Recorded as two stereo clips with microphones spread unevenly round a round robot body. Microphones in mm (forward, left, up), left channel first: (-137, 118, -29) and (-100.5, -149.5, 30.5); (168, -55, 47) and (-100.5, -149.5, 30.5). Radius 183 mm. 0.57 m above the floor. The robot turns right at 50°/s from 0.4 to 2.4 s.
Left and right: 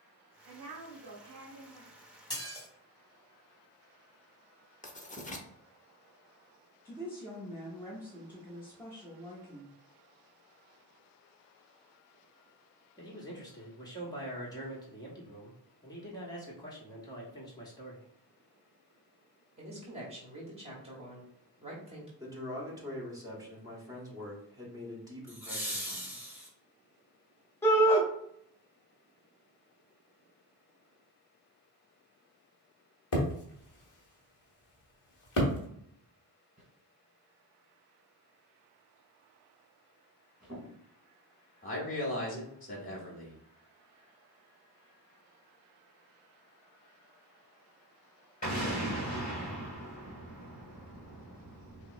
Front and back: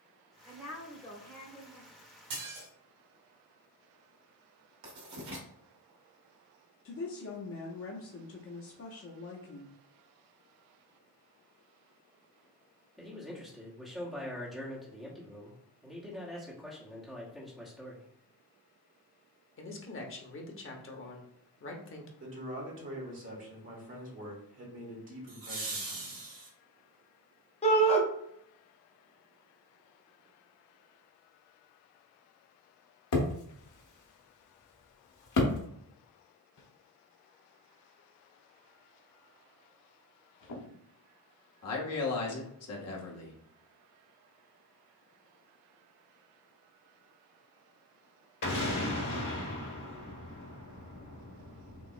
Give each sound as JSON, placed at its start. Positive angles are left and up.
{"t": 0.5, "sound": "a woman speaking", "azimuth_deg": -90, "distance_m": 1.3}
{"t": 2.3, "sound": "dishes clattering", "azimuth_deg": 170, "distance_m": 1.8}
{"t": 4.8, "sound": "writing", "azimuth_deg": 160, "distance_m": 0.9}
{"t": 6.8, "sound": "a woman speaking", "azimuth_deg": 15, "distance_m": 0.7}
{"t": 13.0, "sound": "a man speaking", "azimuth_deg": 115, "distance_m": 1.1}
{"t": 19.6, "sound": "a man speaking", "azimuth_deg": -5, "distance_m": 1.0}
{"t": 22.2, "sound": "a man speaking", "azimuth_deg": -170, "distance_m": 1.7}
{"t": 25.3, "sound": "laughter", "azimuth_deg": -175, "distance_m": 2.5}
{"t": 27.6, "sound": "a shout", "azimuth_deg": 65, "distance_m": 0.7}
{"t": 33.1, "sound": "hammering", "azimuth_deg": 60, "distance_m": 0.9}
{"t": 36.6, "sound": "a whoosh", "azimuth_deg": -10, "distance_m": 1.2}
{"t": 41.6, "sound": "a man speaking", "azimuth_deg": 50, "distance_m": 0.9}
{"t": 48.4, "sound": "an explosion", "azimuth_deg": 30, "distance_m": 2.0}